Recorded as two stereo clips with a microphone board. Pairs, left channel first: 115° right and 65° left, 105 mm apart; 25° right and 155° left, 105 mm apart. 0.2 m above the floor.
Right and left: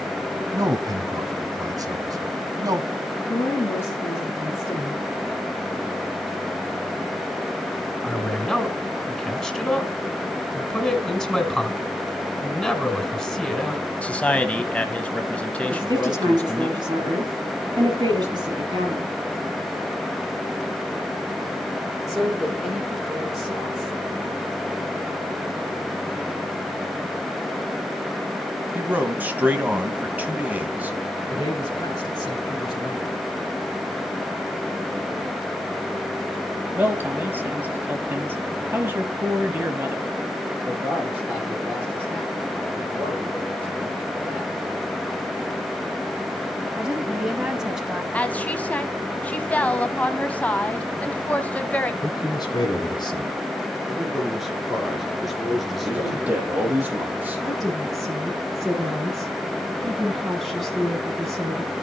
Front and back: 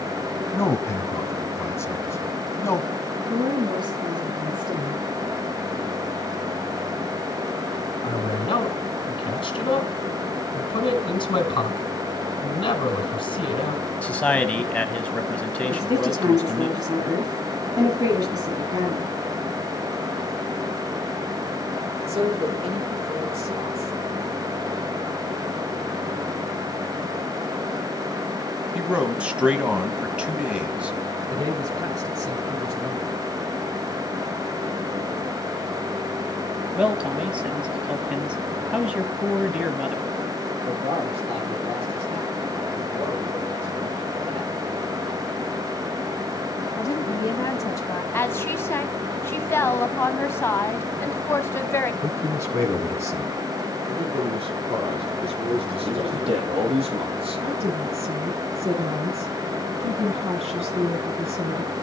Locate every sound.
0.5 s a man speaking: 30° left, 1.5 m
3.3 s a woman speaking: 175° right, 3 m
8.0 s a man speaking: 30° right, 2.5 m
14.0 s a man speaking: 70° right, 1.3 m
15.7 s a woman speaking: 110° left, 5 m
22.1 s a woman speaking: 150° left, 6.5 m
28.8 s a man speaking: 100° left, 1.2 m
31.3 s a man speaking: 155° right, 4 m
36.7 s a man speaking: 95° left, 1.3 m
40.6 s a man speaking: 140° left, 7 m
46.8 s a woman speaking: 10° right, 1.2 m
48.1 s a woman speaking: 55° right, 1.1 m
52.0 s a man speaking: 145° right, 2.5 m
53.9 s a man speaking: 155° left, 3.5 m
55.9 s a man speaking: 140° left, 5.5 m
57.4 s a woman speaking: 160° left, 6.5 m